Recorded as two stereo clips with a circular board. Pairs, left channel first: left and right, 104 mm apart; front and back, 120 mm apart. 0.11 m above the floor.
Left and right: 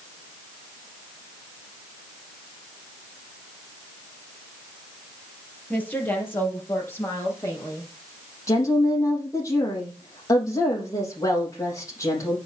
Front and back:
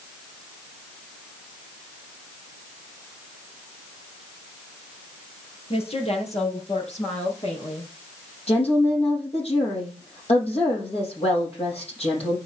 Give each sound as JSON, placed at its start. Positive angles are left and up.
{"t": 5.7, "sound": "a woman speaking", "azimuth_deg": 15, "distance_m": 2.5}
{"t": 8.5, "sound": "a woman speaking", "azimuth_deg": 30, "distance_m": 5.5}